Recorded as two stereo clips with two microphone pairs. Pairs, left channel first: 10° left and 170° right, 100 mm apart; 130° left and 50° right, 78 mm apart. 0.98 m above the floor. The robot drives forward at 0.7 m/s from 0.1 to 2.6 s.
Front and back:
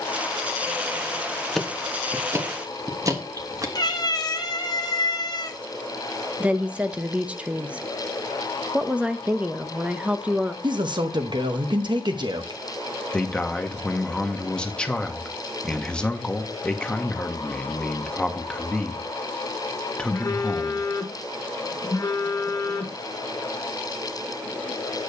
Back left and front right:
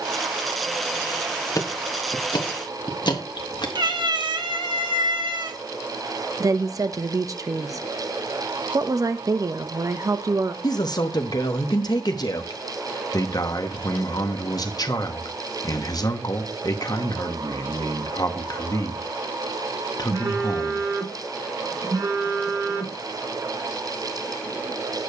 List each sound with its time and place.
1.6 s ticking: 95° left, 0.8 m; by 3.6 s 140° left, 1.2 m
3.8 s a cat meowing: 35° right, 1.0 m
6.4 s a woman speaking: 90° right, 0.6 m
10.6 s a man speaking: 155° left, 0.9 m
13.1 s a man speaking: 90° left, 0.9 m
20.1 s a phone buzzing: 25° right, 1.1 m